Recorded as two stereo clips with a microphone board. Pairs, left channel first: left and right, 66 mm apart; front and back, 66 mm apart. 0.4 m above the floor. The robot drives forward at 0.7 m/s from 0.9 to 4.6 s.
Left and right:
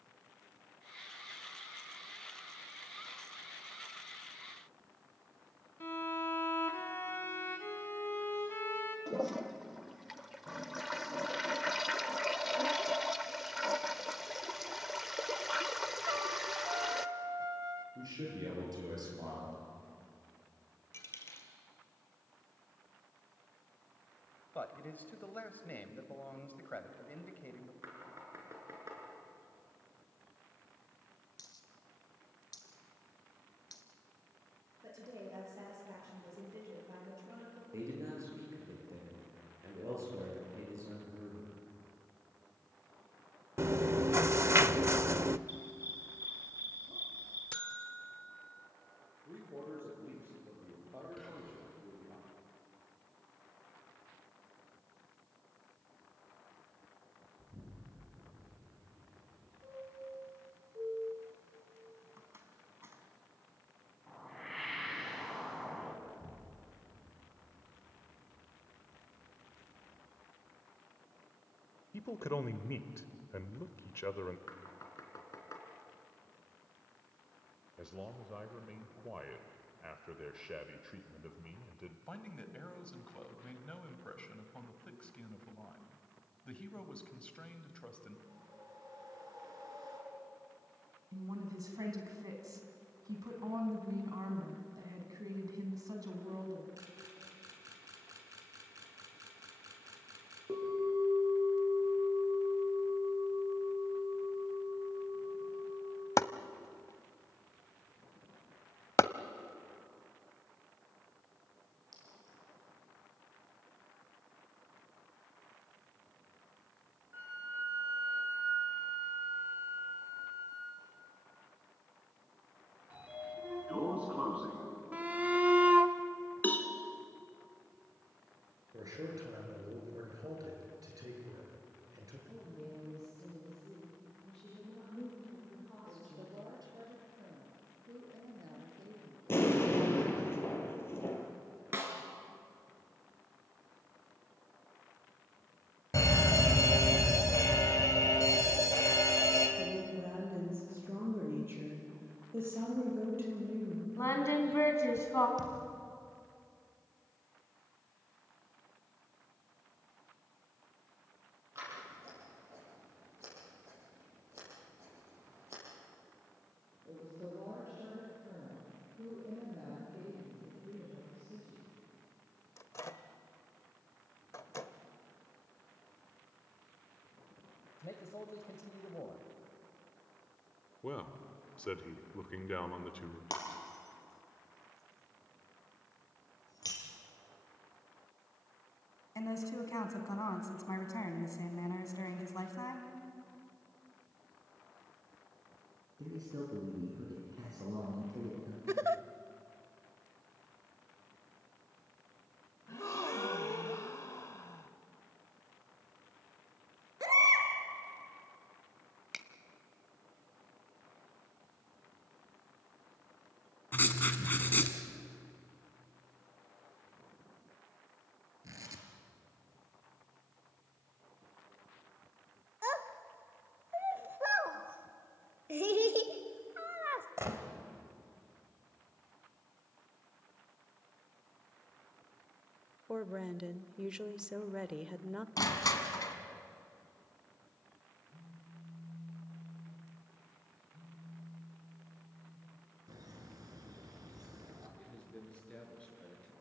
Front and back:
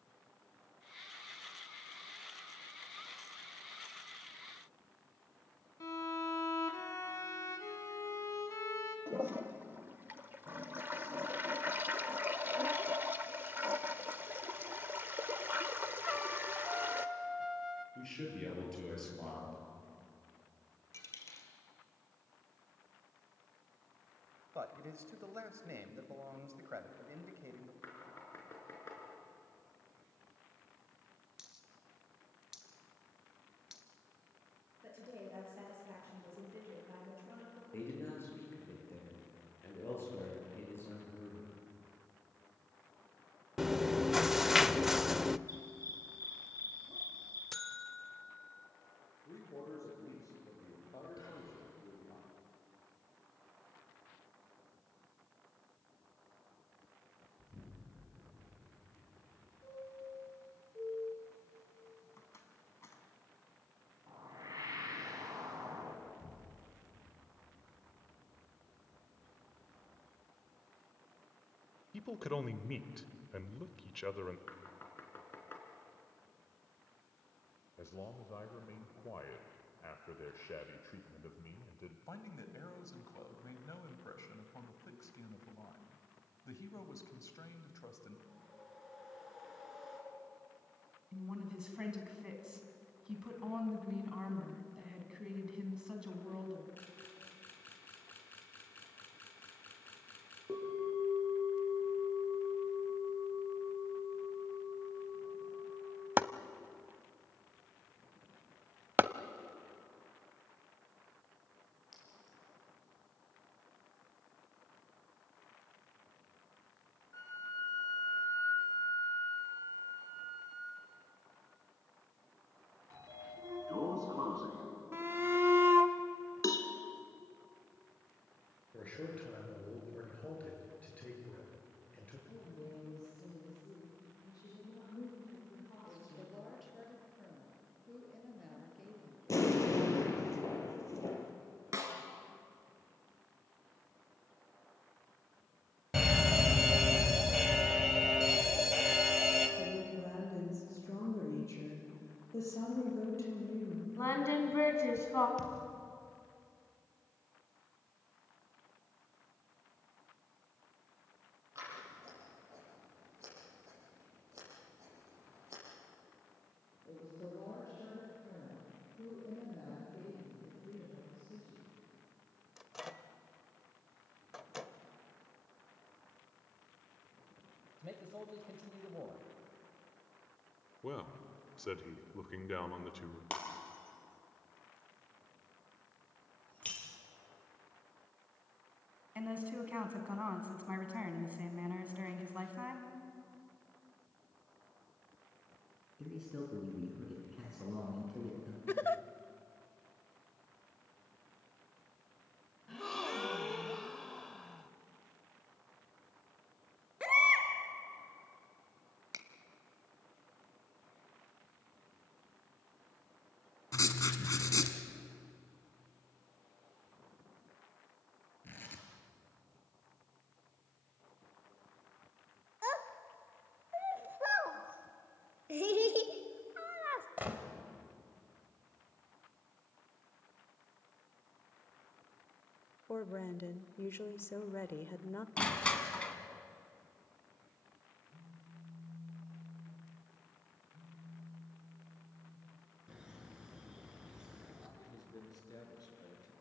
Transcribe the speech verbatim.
You should be able to as well. But it is to the last name that belongs the credit of indicating the... But today that satisfaction was embittered by Matrona. They did not speak of it there, and elsewhere it is unheard of. Three quarters at least of the entire furniture will come. People could only meet and look each other in. As long as I remained quiet after their shabby treatment of me and did. Finding that arrows and club made no impression upon the thick skin of the lion, the hero was constrained to trust in. In one of his frantic fits, he put on the green armor that had created him such a world of. For a short time, the Lord halted to take breath and took. Oh, Mary, silly Susie, she did not move from her posture. The large-hearted colonel, who in a manner gave him. Landon's stronger nature, the son will go to you. Landon breaks his fall. It was the large-hearted colonel who in a manner gave him the freedom of the city. To make the soldiers continue the war. Well, said he, looking down on the two. And those two accounts have gone on since my return in the same manner as during his lifetime? Do you still believe you could pass along until it comes? Poor Brandon, usually so ready, had nothing. It has been established that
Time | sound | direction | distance
5.8 | a violin | 35° left | 2.0 m
9.1 | a toilet flushing | 175° right | 0.9 m
16.1 | a trumpet | 95° right | 1.6 m
17.9 | a man speaking | 85° right | 9 m
20.9 | a dropped coin | 40° left | 3 m
24.6 | a man speaking | 145° left | 2.0 m
27.8 | knocking | 50° right | 5.5 m
31.4 | a dropped coin | 100° left | 2 m
34.8 | a woman speaking | 130° right | 9.5 m
37.7 | a man speaking | 55° right | 9 m
43.6 | chewing | 100° right | 0.6 m
45.5 | a dog barking | 145° right | 7 m
47.5 | a buzzer | 75° left | 1.4 m
49.2 | a man speaking | 35° right | 8 m
51.2 | whispering | 5° left | 8 m
57.4 | an explosion | 90° right | 8.5 m
59.6 | a chime | 45° right | 2.5 m
64.1 | a whoosh | straight behind | 3.5 m
66.0 | an explosion | 40° right | 3.5 m
71.9 | a man speaking | 85° left | 1.1 m
74.5 | knocking | 55° left | 3 m
77.8 | a man speaking | 15° right | 1.2 m
82.1 | a man speaking | 20° left | 2.5 m
88.3 | a whoosh | 95° right | 5 m
91.1 | a woman speaking | 105° right | 4 m
96.8 | a camera shutter | 60° right | 4.5 m
100.5 | a bell | 125° right | 9 m
106.2 | chopping | 125° left | 0.7 m
111.9 | a clink | 95° right | 6.5 m
117.1 | a flute | 40° right | 8 m
122.9 | a sliding door | 160° right | 5.5 m
124.9 | a shout | 150° right | 1.4 m
126.4 | a cowbell | 25° left | 2 m
128.7 | a man speaking | 70° right | 7.5 m
132.3 | a woman speaking | 5° right | 8.5 m
135.8 | a woman speaking | 90° right | 7 m
139.3 | an explosion | 35° left | 3.5 m
141.7 | a snare drum | 140° right | 3.5 m
145.9 | a fire alarm | 95° left | 3.5 m
149.6 | a woman speaking | 40° right | 8.5 m
154.0 | singing | 45° left | 3 m
155.4 | a thud | 80° right | 3 m
161.6 | scissors | 135° right | 9.5 m
166.8 | a woman speaking | 40° right | 8 m
172.6 | a microwave | 100° left | 1.1 m
177.8 | a man speaking | 115° left | 1.9 m
180.8 | a man speaking | 75° left | 1.4 m
183.3 | breaking glass | 70° left | 4 m
189.2 | a woman speaking | 115° left | 3 m
196.0 | a man speaking | 100° right | 4 m
198.7 | a giggle | 55° right | 0.7 m
202.7 | a gasp | 85° left | 1.2 m
207.0 | a baby crying | 105° right | 2.5 m
209.1 | a finger snap | 175° right | 1.3 m
213.7 | writing | 30° left | 1.6 m
218.4 | tearing paper | 60° right | 3 m
222.6 | a child speaking | 135° right | 1.3 m
227.2 | a gunshot | 125° right | 2 m
232.9 | a woman speaking | 20° right | 0.9 m
235.4 | crushing | 70° left | 2.5 m
238.1 | a phone buzzing | 175° right | 5.5 m
242.9 | laughter | 105° right | 4.5 m
244.8 | a man speaking | 15° left | 6 m